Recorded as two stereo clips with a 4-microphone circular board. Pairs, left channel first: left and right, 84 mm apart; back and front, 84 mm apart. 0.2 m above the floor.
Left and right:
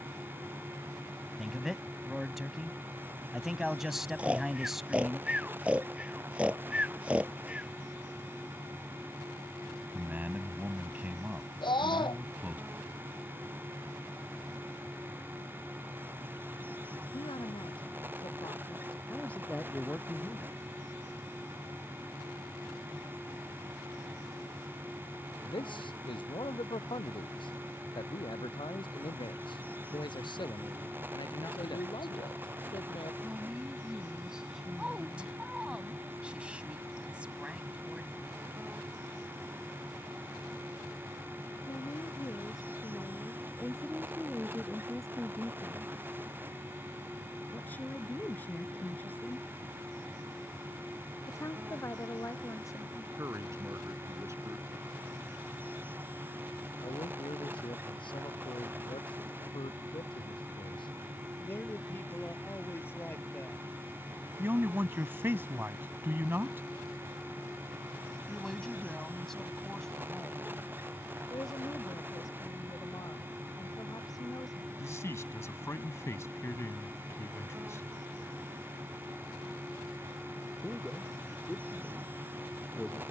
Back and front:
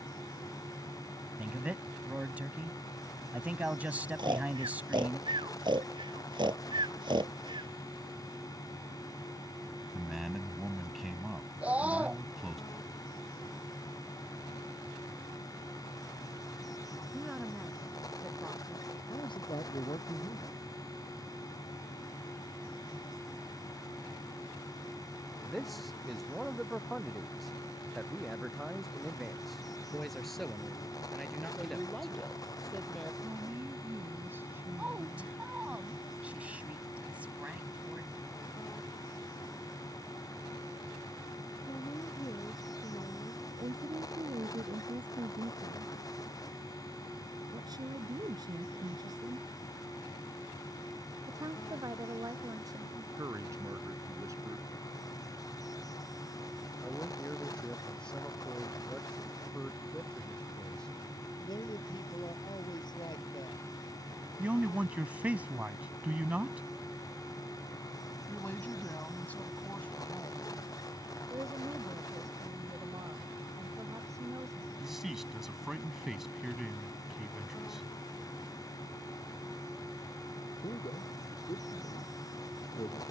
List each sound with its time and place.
1.4 s a man speaking: 15° right
4.2 s snoring: 15° right
9.9 s a man speaking: 85° right
11.6 s a scream: 70° left
17.1 s a woman speaking: 85° left
19.1 s a man speaking: 165° left
25.4 s a man speaking: 90° left
29.9 s a man speaking: 90° left
31.5 s a woman speaking: 95° left
33.2 s a woman speaking: 20° right
34.8 s a woman speaking: 40° right
41.7 s a woman speaking: 140° left
43.5 s a woman speaking: straight ahead
47.5 s a woman speaking: 25° left
51.3 s a woman speaking: 40° left
53.1 s a man speaking: 45° right
56.8 s a man speaking: 100° left
61.4 s a man speaking: 155° left
64.4 s a man speaking: 55° right
68.3 s a woman speaking: 165° left
71.3 s a woman speaking: 45° left
74.8 s a man speaking: 80° left
80.6 s a man speaking: straight behind